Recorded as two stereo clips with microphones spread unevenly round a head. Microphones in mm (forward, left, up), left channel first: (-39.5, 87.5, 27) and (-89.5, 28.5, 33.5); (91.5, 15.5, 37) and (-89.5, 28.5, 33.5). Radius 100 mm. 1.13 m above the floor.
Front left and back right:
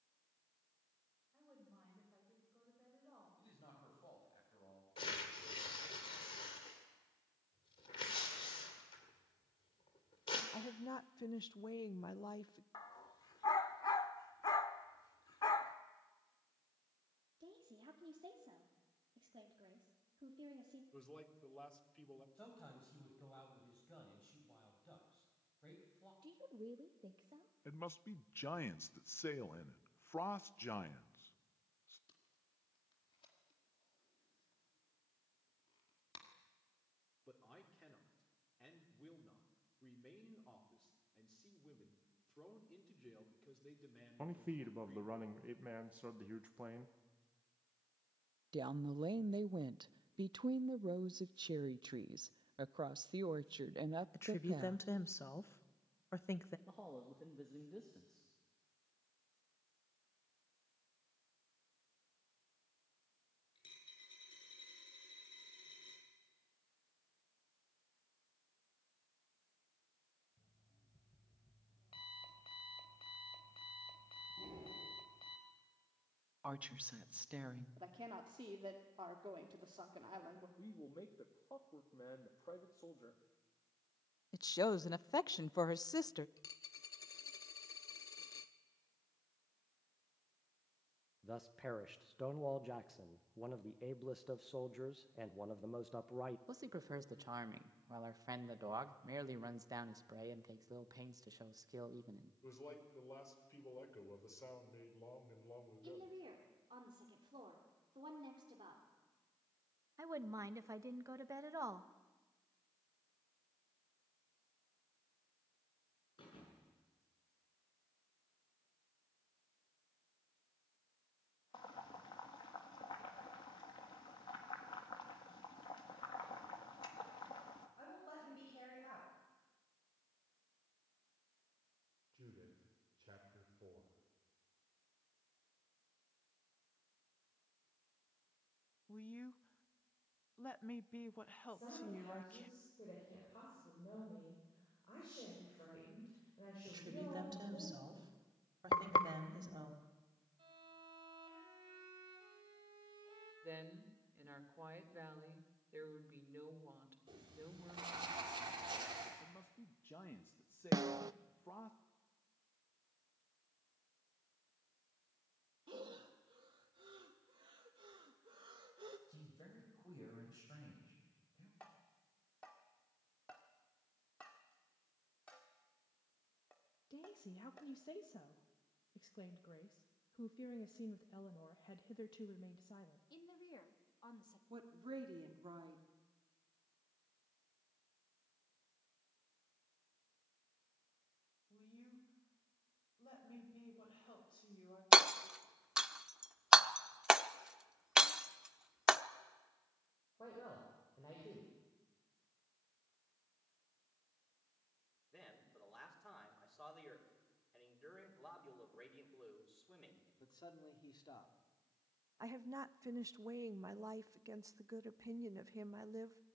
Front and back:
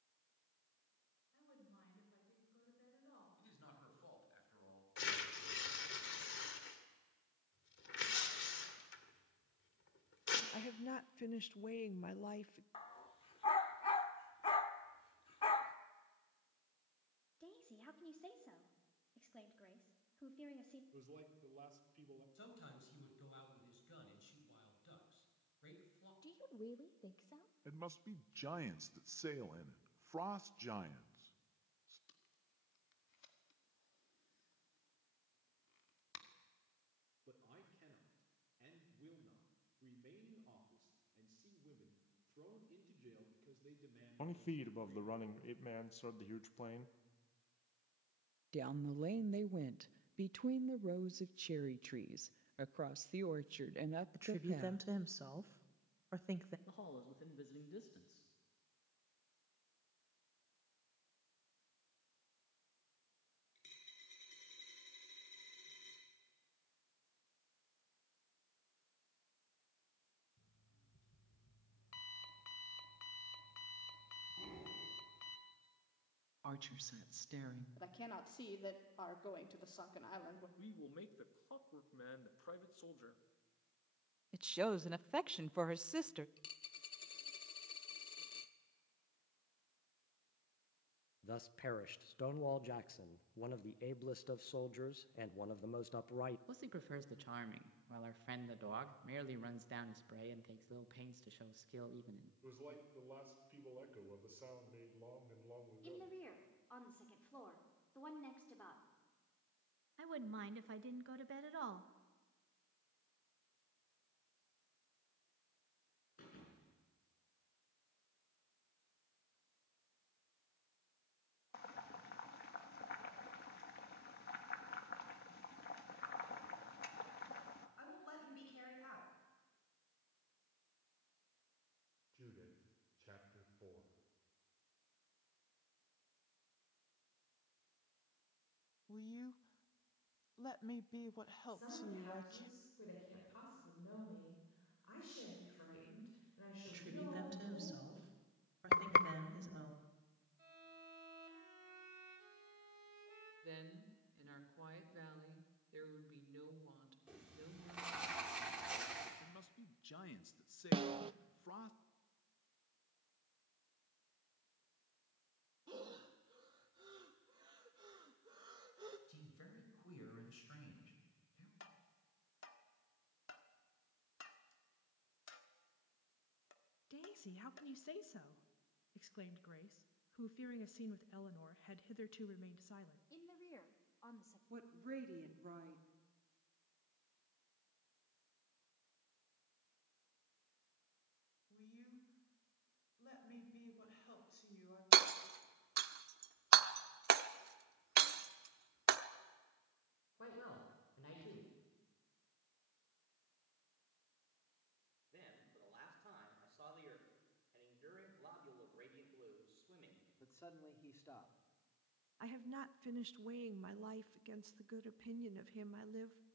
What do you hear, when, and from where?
1.3 s a woman speaking: 40° right, 6.5 m
3.4 s a man speaking: 5° left, 6 m
5.0 s tearing paper: 20° left, 2.5 m
10.5 s a woman speaking: 40° left, 0.6 m
12.7 s a dog barking: 45° left, 0.9 m
17.4 s a woman speaking: 90° right, 2.5 m
20.9 s a man speaking: 130° left, 4 m
22.4 s a man speaking: 35° right, 5 m
26.2 s a woman speaking: 75° right, 1.4 m
27.6 s a man speaking: 105° left, 0.9 m
32.1 s tape being pulled: 15° left, 1.9 m
37.3 s a man speaking: 130° left, 3.5 m
44.2 s a man speaking: 55° right, 1.2 m
48.5 s a woman speaking: 140° right, 0.5 m
54.1 s a woman speaking: 100° left, 1.3 m
56.7 s a man speaking: 35° right, 1.7 m
63.5 s a dropped coin: 50° left, 6.5 m
70.4 s an alarm clock: straight ahead, 2 m
74.4 s breathing: 95° right, 3.5 m
76.4 s a woman speaking: 155° left, 1.6 m
77.8 s a woman speaking: 75° right, 1.9 m
80.6 s a man speaking: 15° right, 1.5 m
84.3 s a woman speaking: 90° left, 0.5 m
86.4 s a dropped coin: 45° left, 0.7 m
91.2 s a man speaking: 40° right, 0.8 m
96.5 s a man speaking: 165° right, 1.4 m
102.4 s a man speaking: 95° left, 5.5 m
105.8 s a woman speaking: 85° right, 4 m
110.0 s a woman speaking: 175° right, 1.5 m
116.2 s a thud: 40° left, 6.5 m
121.5 s boiling: 30° left, 1.9 m
127.8 s a woman speaking: straight ahead, 5.5 m
132.1 s a man speaking: 115° right, 4 m
138.9 s a woman speaking: 30° left, 0.6 m
141.5 s a woman speaking: straight ahead, 6 m
146.7 s a woman speaking: 155° right, 4 m
148.7 s frying: 15° left, 0.6 m
150.4 s a violin: 115° right, 6.5 m
153.4 s a woman speaking: 170° left, 3 m
157.1 s writing: 100° right, 4 m
159.2 s a man speaking: 20° right, 1.2 m
160.7 s a snare drum: 140° right, 0.6 m
165.7 s breathing: 115° right, 1.8 m
169.1 s a man speaking: 15° right, 6 m
171.6 s tapping: 35° right, 1.6 m
176.9 s a woman speaking: 5° left, 1.3 m
183.1 s a woman speaking: 70° left, 2 m
184.5 s a woman speaking: 135° right, 2.5 m
191.5 s a woman speaking: 25° left, 6 m
194.9 s hammering: 155° left, 0.9 m
200.2 s a man speaking: 20° right, 4.5 m
205.1 s a man speaking: 125° left, 5 m
210.2 s a man speaking: 70° left, 3 m
212.2 s a woman speaking: 175° right, 1.1 m